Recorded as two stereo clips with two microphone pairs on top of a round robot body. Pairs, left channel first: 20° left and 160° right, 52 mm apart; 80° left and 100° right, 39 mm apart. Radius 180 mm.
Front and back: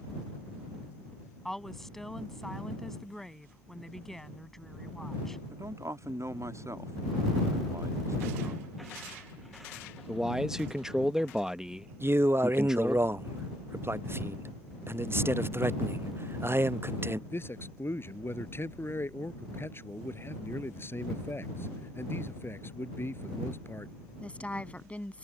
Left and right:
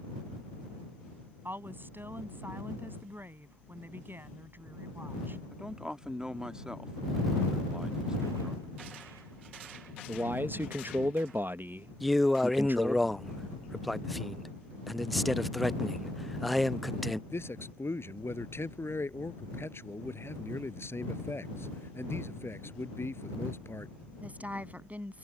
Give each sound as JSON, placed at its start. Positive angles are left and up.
{"t": 1.4, "sound": "a woman speaking", "azimuth_deg": -60}
{"t": 5.5, "sound": "a man speaking", "azimuth_deg": -170}
{"t": 10.1, "sound": "a man speaking", "azimuth_deg": -85}
{"t": 12.0, "sound": "a man speaking", "azimuth_deg": 170}
{"t": 17.3, "sound": "a man speaking", "azimuth_deg": 70}
{"t": 24.2, "sound": "a woman speaking", "azimuth_deg": -45}